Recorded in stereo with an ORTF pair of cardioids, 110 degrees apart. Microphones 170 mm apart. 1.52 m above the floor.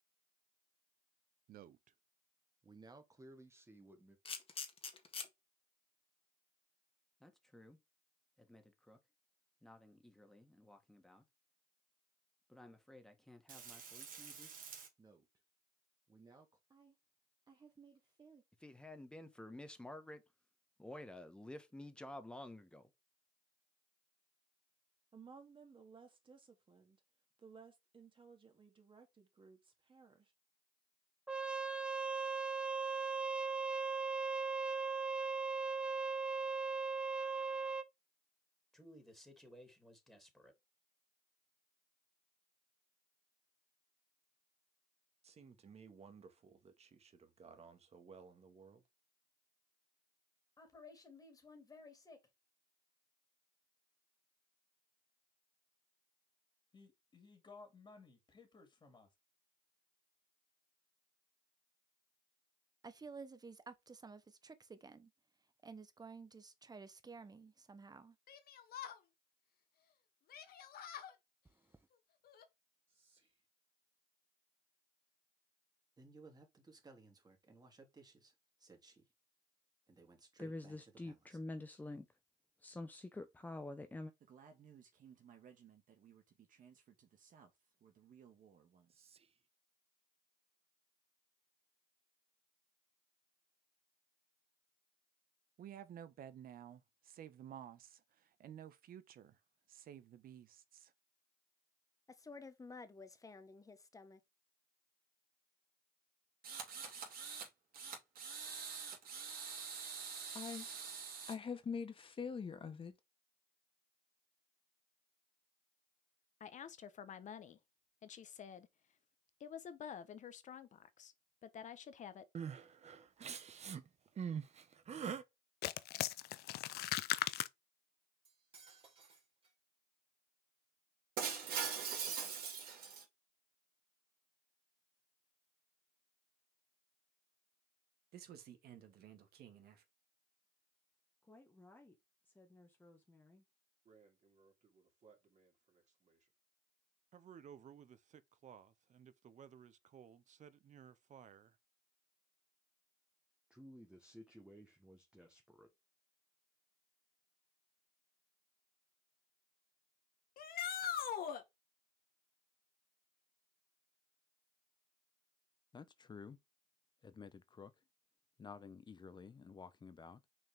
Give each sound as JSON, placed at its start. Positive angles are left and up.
{"t": 1.5, "sound": "a man speaking", "azimuth_deg": -70, "distance_m": 0.7}
{"t": 4.2, "sound": "a camera shutter", "azimuth_deg": 35, "distance_m": 1.7}
{"t": 7.2, "sound": "a man speaking", "azimuth_deg": 0, "distance_m": 1.8}
{"t": 13.5, "sound": "frying", "azimuth_deg": -55, "distance_m": 2.5}
{"t": 15.0, "sound": "a man speaking", "azimuth_deg": -25, "distance_m": 1.4}
{"t": 16.7, "sound": "a woman speaking", "azimuth_deg": -25, "distance_m": 1.2}
{"t": 18.5, "sound": "a man speaking", "azimuth_deg": 5, "distance_m": 1.3}
{"t": 25.1, "sound": "a woman speaking", "azimuth_deg": -30, "distance_m": 2.5}
{"t": 31.3, "sound": "a trumpet", "azimuth_deg": -5, "distance_m": 0.7}
{"t": 38.7, "sound": "a man speaking", "azimuth_deg": 0, "distance_m": 2.5}
{"t": 45.2, "sound": "a man speaking", "azimuth_deg": -40, "distance_m": 1.8}
{"t": 50.6, "sound": "a woman speaking", "azimuth_deg": 20, "distance_m": 2.5}
{"t": 56.7, "sound": "a man speaking", "azimuth_deg": 25, "distance_m": 2.5}
{"t": 62.8, "sound": "a woman speaking", "azimuth_deg": -25, "distance_m": 1.1}
{"t": 68.3, "sound": "a shout", "azimuth_deg": 65, "distance_m": 1.8}
{"t": 71.5, "sound": "chewing", "azimuth_deg": -15, "distance_m": 0.9}
{"t": 72.9, "sound": "whispering", "azimuth_deg": -25, "distance_m": 3.5}
{"t": 76.0, "sound": "a man speaking", "azimuth_deg": -25, "distance_m": 3.0}
{"t": 80.4, "sound": "a woman speaking", "azimuth_deg": 10, "distance_m": 0.6}
{"t": 84.2, "sound": "a man speaking", "azimuth_deg": -55, "distance_m": 1.4}
{"t": 88.9, "sound": "whispering", "azimuth_deg": -35, "distance_m": 0.8}
{"t": 95.6, "sound": "a woman speaking", "azimuth_deg": -60, "distance_m": 1.1}
{"t": 102.1, "sound": "a woman speaking", "azimuth_deg": 20, "distance_m": 1.3}
{"t": 106.4, "sound": "a drill", "azimuth_deg": -60, "distance_m": 3.0}
{"t": 110.3, "sound": "a woman speaking", "azimuth_deg": 30, "distance_m": 1.6}
{"t": 116.4, "sound": "a woman speaking", "azimuth_deg": 45, "distance_m": 1.1}
{"t": 122.3, "sound": "crying", "azimuth_deg": -40, "distance_m": 0.9}
{"t": 125.6, "sound": "tearing paper", "azimuth_deg": 70, "distance_m": 0.5}
{"t": 128.2, "sound": "cutlery clinking", "azimuth_deg": -35, "distance_m": 2.5}
{"t": 131.2, "sound": "breaking glass", "azimuth_deg": -70, "distance_m": 3.0}
{"t": 138.1, "sound": "a man speaking", "azimuth_deg": -70, "distance_m": 1.9}
{"t": 141.2, "sound": "a woman speaking", "azimuth_deg": 10, "distance_m": 1.5}
{"t": 143.8, "sound": "a man speaking", "azimuth_deg": -45, "distance_m": 3.0}
{"t": 147.1, "sound": "a man speaking", "azimuth_deg": -45, "distance_m": 0.8}
{"t": 153.5, "sound": "a man speaking", "azimuth_deg": -5, "distance_m": 1.2}
{"t": 160.4, "sound": "a shout", "azimuth_deg": 60, "distance_m": 1.9}
{"t": 165.7, "sound": "a man speaking", "azimuth_deg": 25, "distance_m": 0.8}